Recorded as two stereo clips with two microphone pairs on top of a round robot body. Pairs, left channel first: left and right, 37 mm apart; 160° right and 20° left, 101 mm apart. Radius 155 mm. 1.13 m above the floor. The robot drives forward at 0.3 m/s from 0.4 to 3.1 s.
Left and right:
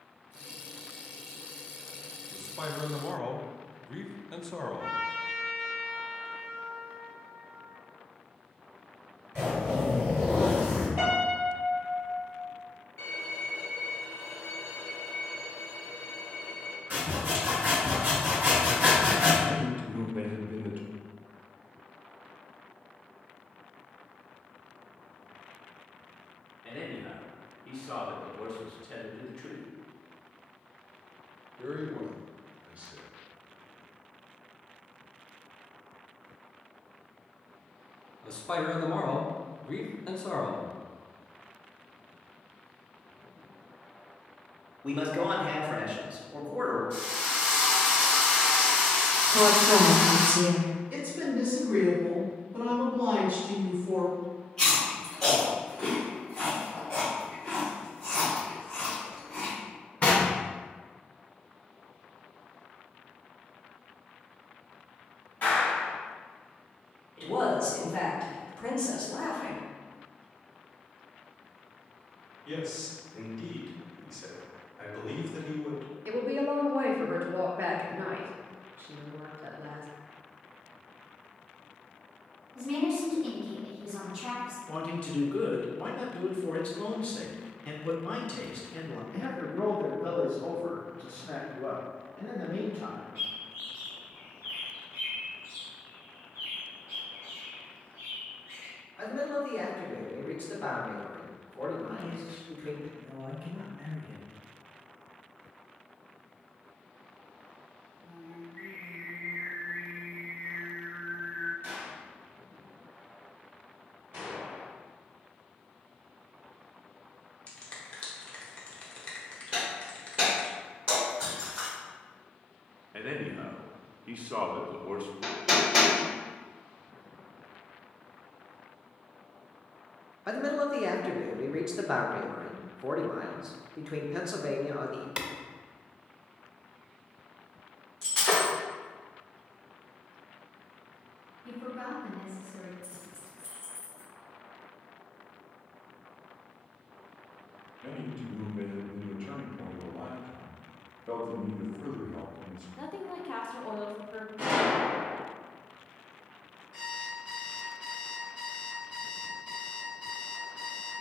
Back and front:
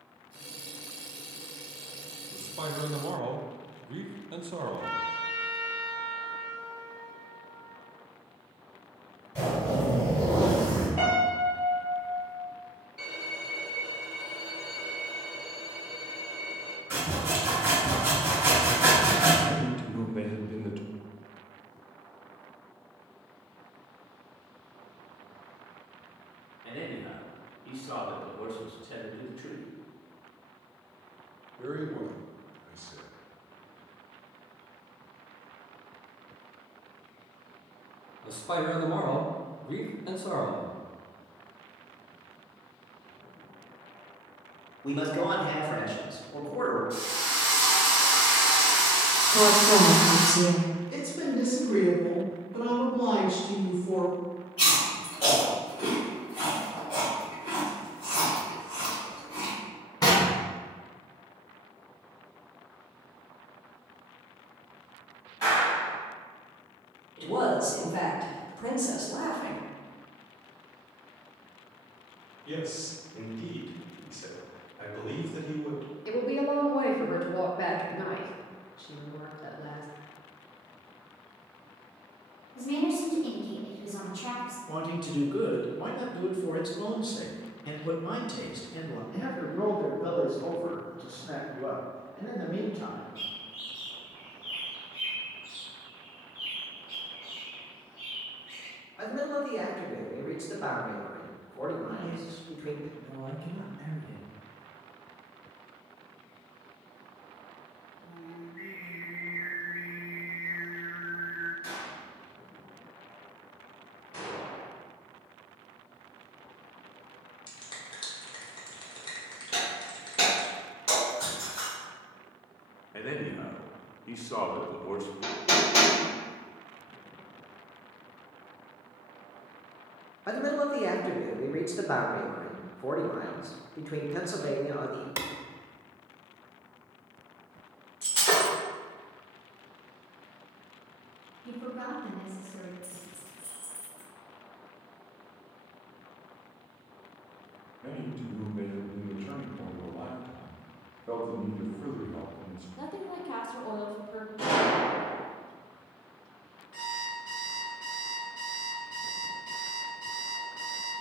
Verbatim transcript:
Despite on the morrow, grief and sorrow. And anyhow, he saw that the horse was tethered to the tree. Very well, I said. A spider on the morrow, grief and sorrow. We must go on half rations, or quarter. It's been disagreeable, but I'm obliged to you for... It was, in fact, the princess laughing. Yes, indeed, he said. I believe that he would. It will be a long way for her to walk back at night, she remarked at last. His manner seemed to indicate that he was on the tracks. Wanting to do good, why not do it for its own sake, and put my taste and luck? Have to roll their bellies over to snap you up, and in the meantime... By the middle of the afternoon, we reached the boundary line, forty miles between... No, I cannot marry him. And anyhow, he saw that the horse... By the middle of the afternoon, we reached the boundary line, forty miles, between Pennsylvania on the... You forgot the necessary... Many to whom it had been the turning point of a lifetime felt the need of further help in this... Nothing like castor oil for purpose.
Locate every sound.
2.3 s a man speaking: 5° left, 0.7 m; by 5.0 s 10° left, 0.5 m
4.8 s a trumpet: 35° right, 1.1 m
9.3 s a zipper: 95° right, 1.6 m
11.0 s a piano: 105° right, 1.8 m
13.0 s a violin: 105° left, 0.8 m
16.9 s sawing: 50° right, 0.7 m
19.4 s a man speaking: 60° right, 0.7 m
26.6 s a man speaking: 170° left, 0.9 m
31.6 s a man speaking: 45° right, 0.7 m
38.2 s a man speaking: 165° left, 0.5 m
44.8 s a man speaking: 120° right, 1.0 m
46.9 s a drill: 90° left, 0.6 m
49.3 s a woman speaking: 100° right, 0.9 m
50.9 s a woman speaking: 125° right, 1.5 m
54.6 s chewing: 165° left, 1.3 m
60.0 s knocking: 145° left, 0.7 m
65.4 s a clap: 140° left, 1.7 m
67.2 s a woman speaking: 160° left, 1.3 m
72.5 s a man speaking: straight behind, 1.4 m
76.0 s a woman speaking: 105° right, 0.5 m
82.5 s a woman speaking: 165° right, 1.4 m
84.7 s a man speaking: 155° left, 0.6 m
89.1 s a man speaking: 120° left, 1.4 m
93.2 s a bird: 105° right, 0.5 m
99.0 s a man speaking: 135° left, 1.9 m
101.9 s a man speaking: 35° right, 1.0 m
108.0 s singing: 130° left, 1.8 m
111.6 s a gunshot: 120° right, 1.8 m
117.5 s a finger snap: 155° left, 0.5 m
119.5 s breaking glass: 160° right, 1.1 m
122.9 s a man speaking: 105° right, 0.7 m
125.2 s hammering: 165° right, 1.4 m
130.3 s a man speaking: 115° right, 0.6 m
135.2 s a clap: 35° right, 0.5 m
138.0 s breaking glass: 170° left, 1.2 m
141.4 s a woman speaking: 145° left, 1.7 m
142.8 s keys jangling: 170° left, 1.5 m
147.8 s a man speaking: 50° right, 0.9 m
152.8 s a woman speaking: 155° left, 0.5 m
154.4 s a gunshot: 130° right, 1.4 m
156.7 s an alarm clock: 25° right, 0.7 m